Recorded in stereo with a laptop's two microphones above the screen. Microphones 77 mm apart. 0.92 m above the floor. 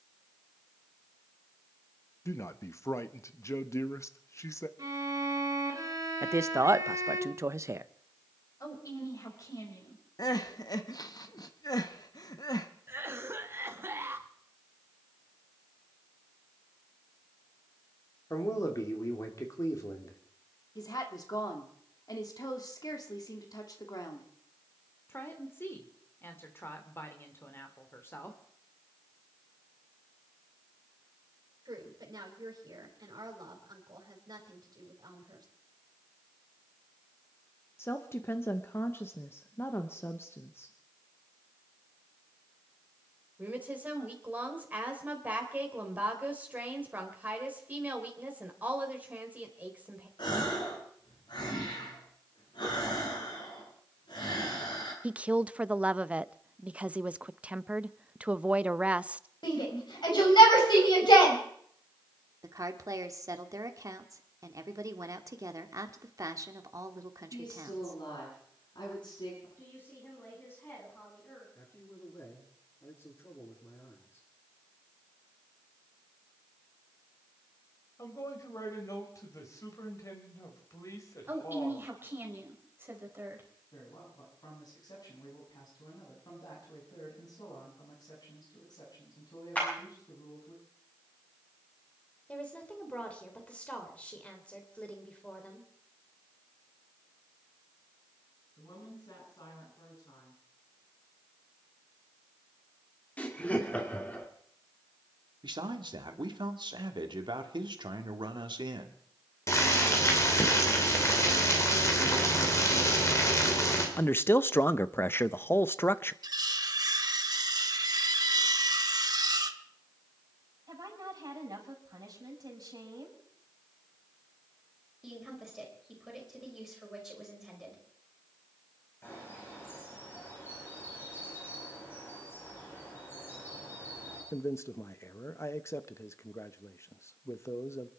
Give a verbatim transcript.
"Do not be frightened, Joe dearest," she said. At this thought, Passepartout tore his hair. "Oh, Annie, how can you?" From Willoughby we went to Cleveland. His hat was gone, and his toes scarcely seemed to touch the ground. "Try it and see," answered Trot, biting into an apple herself. "True, but now you're here, and our love, Uncle, has nothing to do with Elmhurst." Self depends on consciousness, not on substance. Rheumatism, weak lungs, asthma, backache, lumbago, strains, bronchitis, female weakness, and all other transient aches and pains. He killed for the love of it, because he was quick-tempered, to avoid arrest. "Leaving, and you'll never see me again!" The card players settled their accounts, and everybody went out together after the fashion of all little country He's towns. He's still alive. I would stick. Do you see him lay his head upon the earth? After you went away, I had some trouble with my eyes. "I'm going to write a note to the superintendent of police at Hall." "Oh, Annie, how can you?" said the third. "Very well, but from this exception we will pass to another, from that to a third, and so on, from exceptions to exceptions, until we have reduced the rule to..." "There is nothing abroad here but the stars," she answered, flitting before them. The woman sat silent for a time. "Besides that, we felt savage about his trying to run us in." Under still stronger pressure, the whole structure. "Have I not had enough of punishment and shame?" He encompassed it. He put it to the use for which it was intended. Convinced of my error, I accepted his congratulations, with those of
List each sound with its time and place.
2.2 s a man speaking: 40° left (ahead or behind), 1.0 m
4.8 s a violin: 50° right (ahead or behind), 6 m
6.2 s a man speaking: 40° right (ahead or behind), 0.5 m
8.6 s a woman speaking: 50° left (ahead or behind), 5 m
10.2 s crying: 55° left (ahead or behind), 0.9 m
12.9 s a cough: 30° right (ahead or behind), 1.9 m
18.3 s a man speaking: 45° left (ahead or behind), 3 m
20.8 s a woman speaking: 55° left (ahead or behind), 2 m
25.1 s a woman speaking: 30° left (ahead or behind), 2.5 m
31.6 s a woman speaking: 55° right (ahead or behind), 5 m
37.8 s a woman speaking: 30° left (ahead or behind), 0.9 m
43.4 s a woman speaking: 20° right (ahead or behind), 4 m
50.2 s a gasp: 75° left (ahead or behind), 6.5 m
55.0 s a woman speaking: 15° right (ahead or behind), 0.5 m
59.4 s a shout: 75° left (ahead or behind), 5 m
62.4 s a woman speaking: 45° right (ahead or behind), 1.8 m
67.3 s a woman speaking: 70° left (ahead or behind), 9.5 m
69.6 s a woman speaking: 30° left (ahead or behind), 8 m
71.5 s a man speaking: 25° left (ahead or behind), 8 m
78.0 s a man speaking: 45° left (ahead or behind), 4.5 m
81.3 s a woman speaking: 30° right (ahead or behind), 4.5 m
83.7 s a man speaking: 60° left (ahead or behind), 8 m
89.5 s a clap: 20° left (ahead or behind), 6 m
92.3 s a woman speaking: 15° left (ahead or behind), 2.5 m
98.6 s a woman speaking: 55° left (ahead or behind), 8.5 m
103.2 s laughter: 20° left (ahead or behind), 3 m
105.4 s a man speaking: 80° right, 1.7 m
109.5 s boiling: 40° left (ahead or behind), 2.5 m
114.0 s a man speaking: 30° left (ahead or behind), 0.6 m
116.2 s cutlery clinking: 60° right (ahead or behind), 1.2 m
120.7 s a woman speaking: 55° right (ahead or behind), 6 m
125.0 s a woman speaking: 5° right (ahead or behind), 5 m
129.0 s a bird: 30° left (ahead or behind), 6 m
134.3 s a man speaking: 35° left (ahead or behind), 0.9 m